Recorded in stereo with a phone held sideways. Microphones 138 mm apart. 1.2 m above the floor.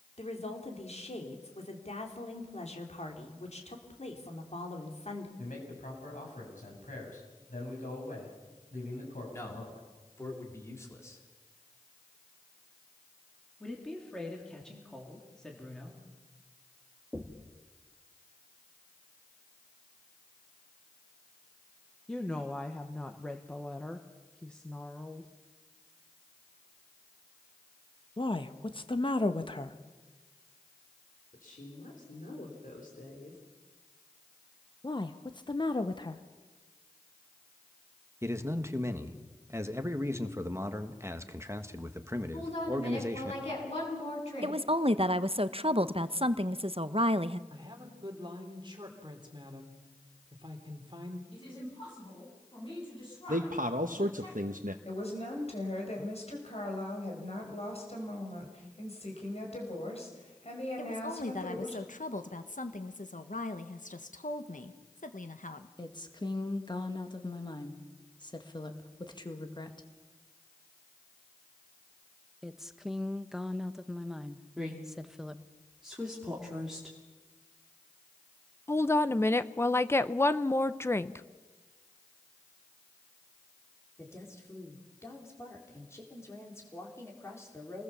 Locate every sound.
0.2 s a woman speaking: 50° left (ahead or behind), 3.5 m
5.4 s a man speaking: 70° left (ahead or behind), 8 m
9.3 s a man speaking: 20° left (ahead or behind), 4 m
13.6 s a man speaking: 5° left (ahead or behind), 3 m
17.1 s knocking: 10° right (ahead or behind), 1.5 m
22.1 s a woman speaking: 5° left (ahead or behind), 1.2 m
28.2 s a woman speaking: 40° left (ahead or behind), 1.2 m
31.3 s a woman speaking: 75° left (ahead or behind), 4 m
34.8 s a woman speaking: 35° left (ahead or behind), 0.9 m
38.2 s a man speaking: 20° right (ahead or behind), 1.5 m
42.3 s a woman speaking: 50° left (ahead or behind), 9.5 m
44.4 s a woman speaking: 45° right (ahead or behind), 0.8 m
47.5 s a woman speaking: 35° right (ahead or behind), 3.5 m
51.3 s a woman speaking: 40° left (ahead or behind), 10 m
53.3 s a man speaking: 80° right, 1.0 m
54.9 s a woman speaking: 50° left (ahead or behind), 5.5 m
60.8 s a woman speaking: 70° left (ahead or behind), 1.5 m
65.8 s a woman speaking: 35° left (ahead or behind), 2.0 m
72.4 s a woman speaking: 5° right (ahead or behind), 1.0 m
74.6 s a woman speaking: 5° right (ahead or behind), 3 m
78.7 s a woman speaking: 20° left (ahead or behind), 0.7 m
84.0 s a woman speaking: 20° left (ahead or behind), 4 m